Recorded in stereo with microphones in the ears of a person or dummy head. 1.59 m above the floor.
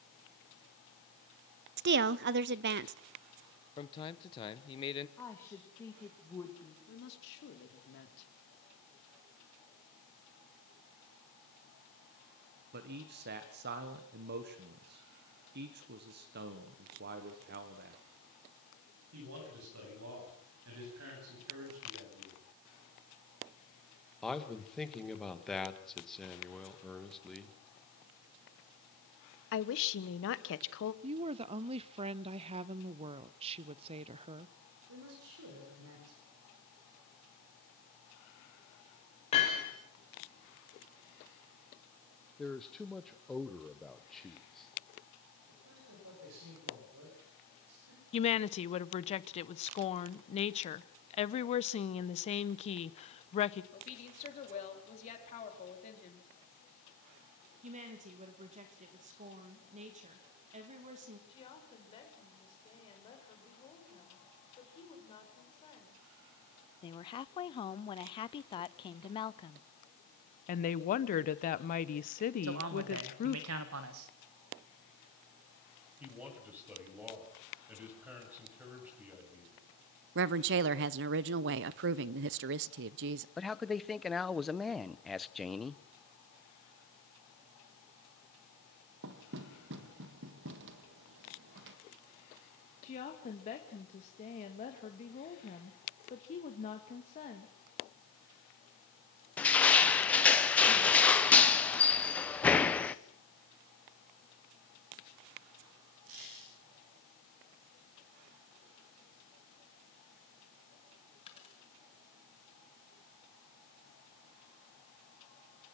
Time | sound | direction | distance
1.8 | a woman speaking | 55° right (ahead or behind) | 0.6 m
3.8 | a man speaking | 25° left (ahead or behind) | 1.1 m
5.2 | a woman speaking | 15° left (ahead or behind) | 1.9 m
6.9 | a woman speaking | 60° left (ahead or behind) | 3 m
12.7 | a man speaking | 55° right (ahead or behind) | 1.3 m
19.1 | a man speaking | 80° right | 9.5 m
24.2 | a man speaking | 5° left (ahead or behind) | 1.8 m
29.5 | a woman speaking | 70° left (ahead or behind) | 1.3 m
31.0 | a woman speaking | 35° right (ahead or behind) | 0.5 m
34.9 | a woman speaking | 85° right | 5 m
39.3 | hammering | 35° left (ahead or behind) | 6.5 m
42.4 | a man speaking | 5° left (ahead or behind) | 0.9 m
45.5 | a man speaking | 85° right | 9 m
48.1 | a woman speaking | 30° left (ahead or behind) | 0.7 m
53.7 | a woman speaking | 40° left (ahead or behind) | 4 m
57.6 | a woman speaking | 35° right (ahead or behind) | 2 m
61.3 | a woman speaking | 30° left (ahead or behind) | 5.5 m
66.8 | a woman speaking | 25° left (ahead or behind) | 0.6 m
70.5 | a woman speaking | 45° left (ahead or behind) | 0.9 m
72.4 | a man speaking | 70° right (ahead or behind) | 2 m
76.0 | a man speaking | 10° right (ahead or behind) | 7.5 m
80.2 | a woman speaking | 50° right (ahead or behind) | 0.5 m
83.4 | a man speaking | 5° left (ahead or behind) | 0.5 m
89.0 | knocking | 65° right (ahead or behind) | 1.7 m
92.8 | a woman speaking | 40° left (ahead or behind) | 1.9 m
99.4 | crushing | 10° left (ahead or behind) | 0.8 m
106.1 | a dropped coin | 75° right (ahead or behind) | 7.5 m
111.3 | a dropped coin | 30° left (ahead or behind) | 2.5 m